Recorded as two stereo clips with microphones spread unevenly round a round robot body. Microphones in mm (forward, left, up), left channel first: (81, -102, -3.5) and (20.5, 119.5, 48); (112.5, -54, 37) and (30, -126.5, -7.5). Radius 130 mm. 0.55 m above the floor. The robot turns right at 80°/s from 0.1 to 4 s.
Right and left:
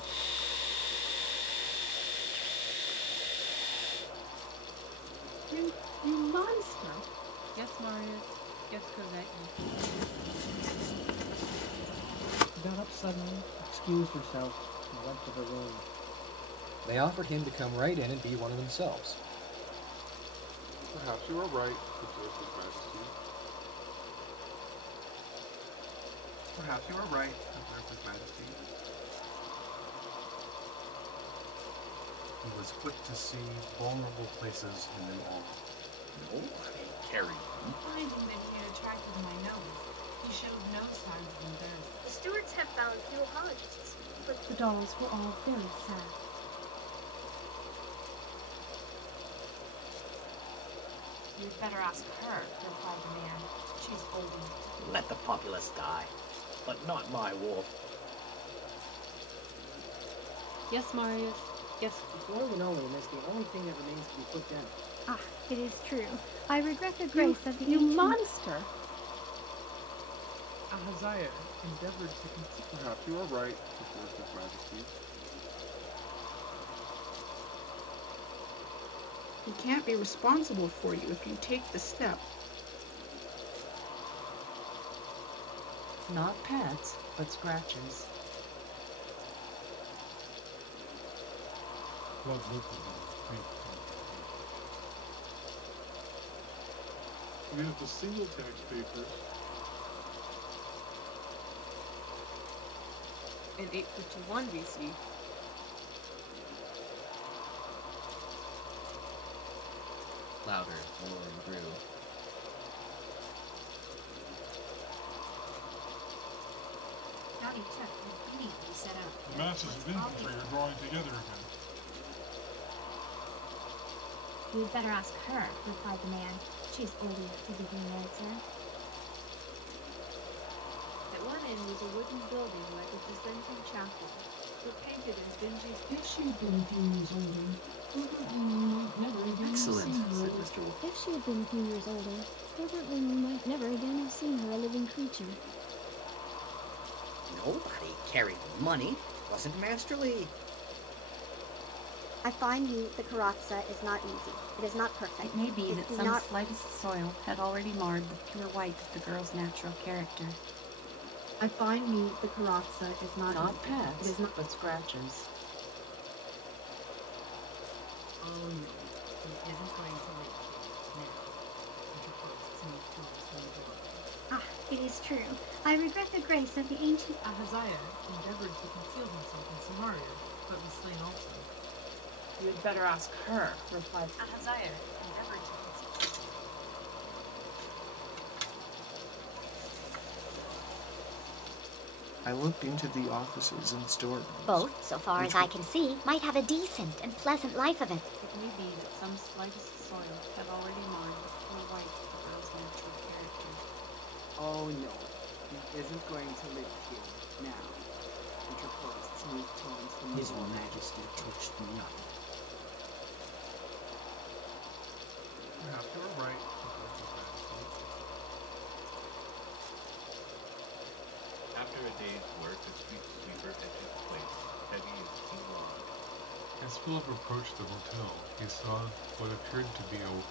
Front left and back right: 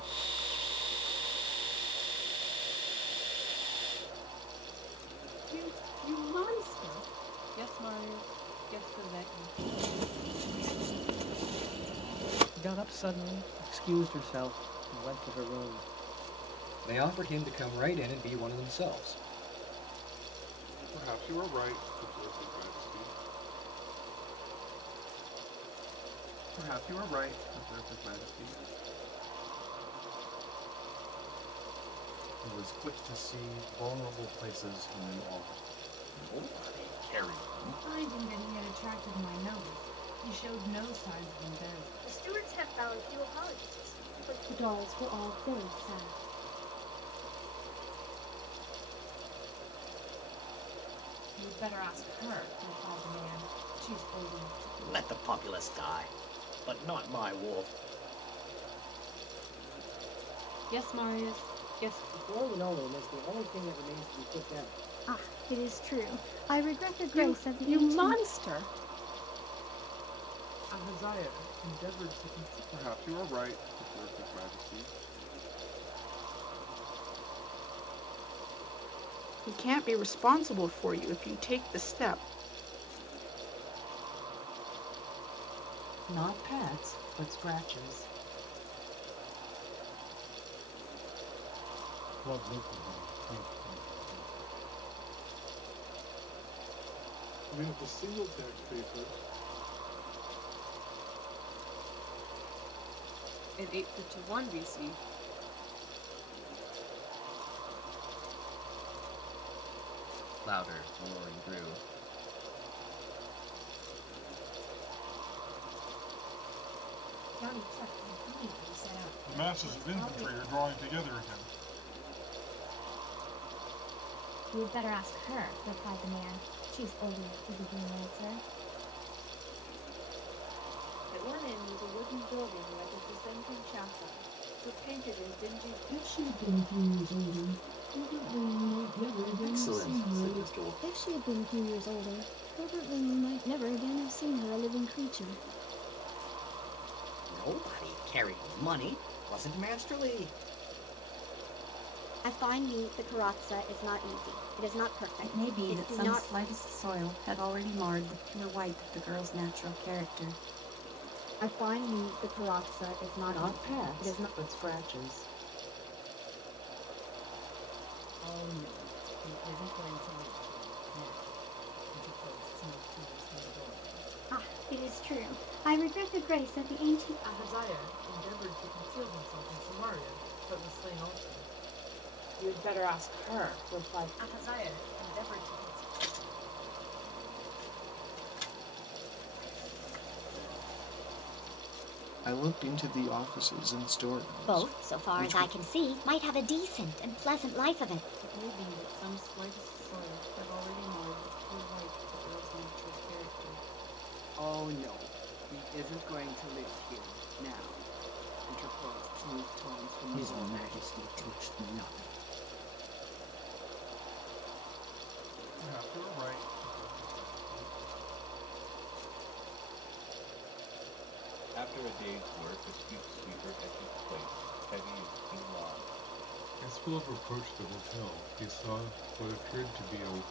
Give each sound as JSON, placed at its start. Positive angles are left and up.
{"t": 5.5, "sound": "a woman speaking", "azimuth_deg": 95, "distance_m": 2.0}
{"t": 7.6, "sound": "a woman speaking", "azimuth_deg": 70, "distance_m": 1.0}
{"t": 9.6, "sound": "a bird", "azimuth_deg": -115, "distance_m": 0.7}
{"t": 12.6, "sound": "a man speaking", "azimuth_deg": -80, "distance_m": 0.8}
{"t": 16.9, "sound": "a man speaking", "azimuth_deg": 30, "distance_m": 1.1}
{"t": 20.9, "sound": "a man speaking", "azimuth_deg": 35, "distance_m": 1.0}
{"t": 26.6, "sound": "a man speaking", "azimuth_deg": 105, "distance_m": 3.0}
{"t": 32.4, "sound": "a man speaking", "azimuth_deg": 115, "distance_m": 2.0}
{"t": 36.1, "sound": "a man speaking", "azimuth_deg": 70, "distance_m": 1.6}
{"t": 37.8, "sound": "a woman speaking", "azimuth_deg": 105, "distance_m": 3.0}
{"t": 42.0, "sound": "a woman speaking", "azimuth_deg": 75, "distance_m": 1.7}
{"t": 44.5, "sound": "a woman speaking", "azimuth_deg": 100, "distance_m": 1.0}
{"t": 51.4, "sound": "a woman speaking", "azimuth_deg": 115, "distance_m": 2.0}
{"t": 54.8, "sound": "a man speaking", "azimuth_deg": -155, "distance_m": 1.3}
{"t": 60.7, "sound": "a woman speaking", "azimuth_deg": 40, "distance_m": 1.0}
{"t": 62.1, "sound": "a man speaking", "azimuth_deg": 95, "distance_m": 1.3}
{"t": 65.1, "sound": "a woman speaking", "azimuth_deg": -35, "distance_m": 0.7}
{"t": 67.1, "sound": "a woman speaking", "azimuth_deg": -145, "distance_m": 0.6}
{"t": 70.7, "sound": "a woman speaking", "azimuth_deg": 130, "distance_m": 0.6}
{"t": 72.7, "sound": "a man speaking", "azimuth_deg": -175, "distance_m": 0.7}
{"t": 79.5, "sound": "a woman speaking", "azimuth_deg": -55, "distance_m": 1.1}
{"t": 86.1, "sound": "a woman speaking", "azimuth_deg": 60, "distance_m": 1.4}
{"t": 92.2, "sound": "a man speaking", "azimuth_deg": 75, "distance_m": 2.5}
{"t": 97.5, "sound": "a man speaking", "azimuth_deg": 100, "distance_m": 1.5}
{"t": 103.6, "sound": "a woman speaking", "azimuth_deg": -125, "distance_m": 1.2}
{"t": 110.5, "sound": "a man speaking", "azimuth_deg": -35, "distance_m": 1.7}
{"t": 117.4, "sound": "a woman speaking", "azimuth_deg": 115, "distance_m": 2.5}
{"t": 119.3, "sound": "a man speaking", "azimuth_deg": -40, "distance_m": 1.5}
{"t": 124.5, "sound": "a woman speaking", "azimuth_deg": 90, "distance_m": 2.5}
{"t": 131.1, "sound": "a woman speaking", "azimuth_deg": 90, "distance_m": 1.8}
{"t": 135.9, "sound": "a woman speaking", "azimuth_deg": 115, "distance_m": 2.5}
{"t": 139.4, "sound": "a man speaking", "azimuth_deg": 105, "distance_m": 1.4}
{"t": 140.8, "sound": "a woman speaking", "azimuth_deg": -95, "distance_m": 0.6}
{"t": 147.3, "sound": "a man speaking", "azimuth_deg": 55, "distance_m": 1.2}
{"t": 152.2, "sound": "a woman speaking", "azimuth_deg": 15, "distance_m": 1.0}
{"t": 155.2, "sound": "a woman speaking", "azimuth_deg": -160, "distance_m": 1.1}
{"t": 161.4, "sound": "a woman speaking", "azimuth_deg": 95, "distance_m": 2.0}
{"t": 163.3, "sound": "a woman speaking", "azimuth_deg": 125, "distance_m": 1.3}
{"t": 168.2, "sound": "a woman speaking", "azimuth_deg": 100, "distance_m": 2.5}
{"t": 174.3, "sound": "a woman speaking", "azimuth_deg": 80, "distance_m": 3.0}
{"t": 177.2, "sound": "a woman speaking", "azimuth_deg": 105, "distance_m": 2.0}
{"t": 182.4, "sound": "a woman speaking", "azimuth_deg": 115, "distance_m": 1.4}
{"t": 184.2, "sound": "a woman speaking", "azimuth_deg": 110, "distance_m": 2.5}
{"t": 185.9, "sound": "dishes clattering", "azimuth_deg": 100, "distance_m": 3.0}
{"t": 192.2, "sound": "a man speaking", "azimuth_deg": -10, "distance_m": 1.0}
{"t": 194.4, "sound": "a woman speaking", "azimuth_deg": 10, "distance_m": 1.0}
{"t": 198.2, "sound": "a woman speaking", "azimuth_deg": 105, "distance_m": 1.5}
{"t": 204.4, "sound": "a woman speaking", "azimuth_deg": -130, "distance_m": 0.9}
{"t": 210.1, "sound": "a man speaking", "azimuth_deg": 95, "distance_m": 2.5}
{"t": 215.6, "sound": "a man speaking", "azimuth_deg": 85, "distance_m": 2.5}
{"t": 221.5, "sound": "a man speaking", "azimuth_deg": 100, "distance_m": 2.5}
{"t": 226.6, "sound": "a man speaking", "azimuth_deg": 120, "distance_m": 1.8}